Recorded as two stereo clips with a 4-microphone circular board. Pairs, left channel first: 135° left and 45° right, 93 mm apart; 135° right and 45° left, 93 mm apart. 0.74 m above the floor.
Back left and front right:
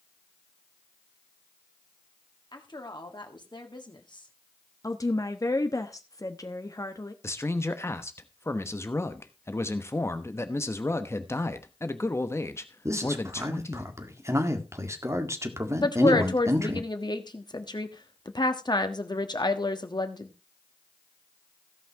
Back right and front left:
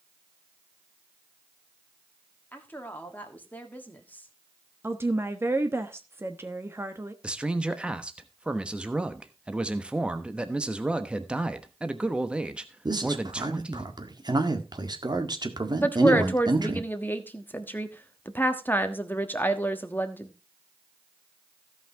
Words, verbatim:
After all, that was their business. "I'll do my very best," said Jerry heartily. The stranger asked for Missus Rugg and was informed that Missus Rugg had died at a good old age. This more is than private twenty property, and I have placed guards to prevent Such anyone were, towards entering. the beginning of the eighteenth century, the pastimes of the rich idlers of London.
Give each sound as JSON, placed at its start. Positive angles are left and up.
{"t": 2.5, "sound": "a woman speaking", "azimuth_deg": 155, "distance_m": 1.9}
{"t": 4.8, "sound": "a woman speaking", "azimuth_deg": 100, "distance_m": 1.1}
{"t": 7.2, "sound": "a man speaking", "azimuth_deg": 110, "distance_m": 1.1}
{"t": 12.8, "sound": "a man speaking", "azimuth_deg": 10, "distance_m": 1.8}
{"t": 15.8, "sound": "a woman speaking", "azimuth_deg": 160, "distance_m": 1.3}